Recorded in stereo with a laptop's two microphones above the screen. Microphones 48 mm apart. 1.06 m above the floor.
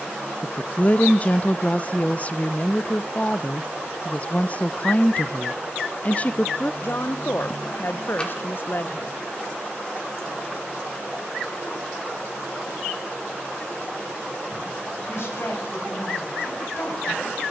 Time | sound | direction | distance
0.4 | a woman speaking | 30° left (ahead or behind) | 0.6 m
6.8 | a woman speaking | 50° left (ahead or behind) | 0.7 m
8.2 | tapping | 20° left (ahead or behind) | 4 m
15.1 | a woman speaking | 60° left (ahead or behind) | 7 m